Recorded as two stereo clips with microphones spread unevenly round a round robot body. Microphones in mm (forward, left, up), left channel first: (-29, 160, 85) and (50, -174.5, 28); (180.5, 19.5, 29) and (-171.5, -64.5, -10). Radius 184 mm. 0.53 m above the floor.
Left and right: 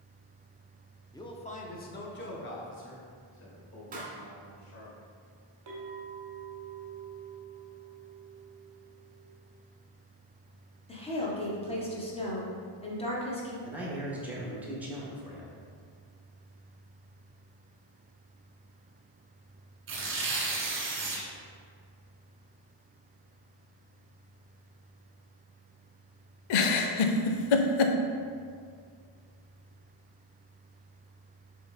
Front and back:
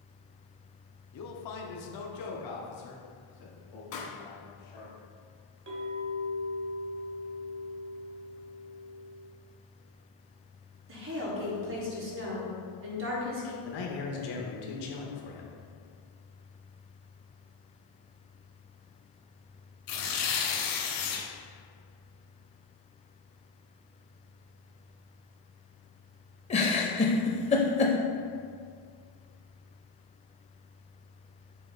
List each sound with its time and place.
1.1 s a man speaking: 15° left, 0.7 m; by 4.9 s 50° left, 3 m
3.9 s a pop: 5° right, 1.6 m
5.7 s a clink: 115° right, 1.5 m
10.9 s a woman speaking: straight behind, 1.3 m
13.7 s a man speaking: 5° left, 1.4 m
19.9 s tearing paper: 20° right, 1.4 m
26.5 s a giggle: 85° left, 0.5 m